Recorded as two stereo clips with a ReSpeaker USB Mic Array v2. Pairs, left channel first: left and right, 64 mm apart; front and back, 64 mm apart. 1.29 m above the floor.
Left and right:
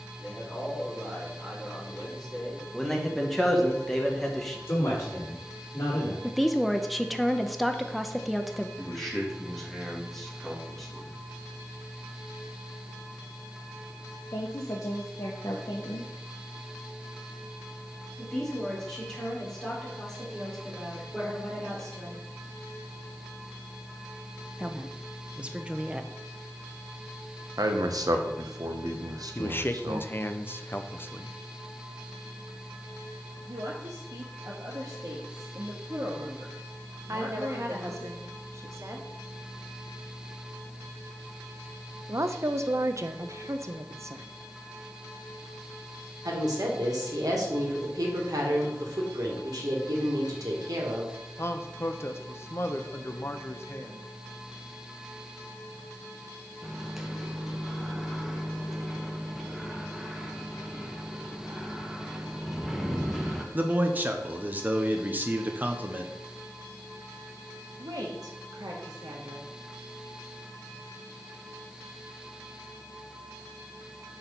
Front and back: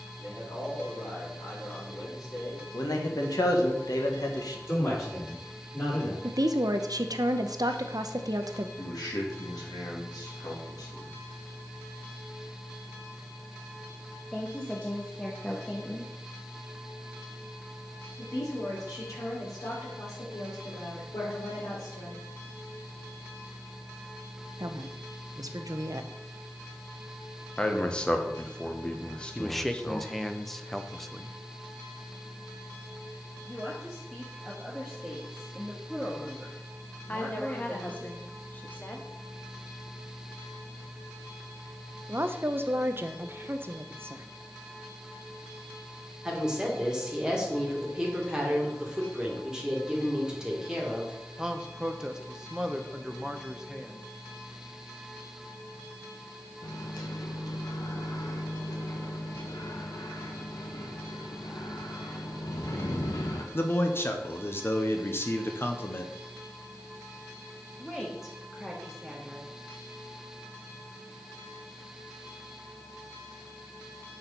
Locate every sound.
0.2 s a man speaking: 15° left, 3.5 m
2.7 s a man speaking: 5° left, 1.2 m
4.7 s a man speaking: 45° left, 4 m
6.2 s a woman speaking: straight behind, 0.6 m
8.8 s a man speaking: 5° left, 1.9 m
14.3 s a woman speaking: 75° left, 1.0 m
18.2 s a woman speaking: 10° left, 3.5 m
24.6 s a woman speaking: 160° right, 0.6 m
27.6 s a man speaking: 75° right, 0.8 m
29.4 s a man speaking: 85° left, 0.5 m
33.5 s a woman speaking: 95° right, 1.5 m
37.1 s a woman speaking: 60° right, 0.9 m
42.1 s a woman speaking: 130° right, 0.5 m
46.2 s a woman speaking: 100° right, 1.7 m
51.4 s a man speaking: 105° left, 0.7 m
56.6 s a microwave: 5° right, 1.0 m
63.5 s a man speaking: 35° right, 0.7 m
67.8 s a woman speaking: 95° right, 1.5 m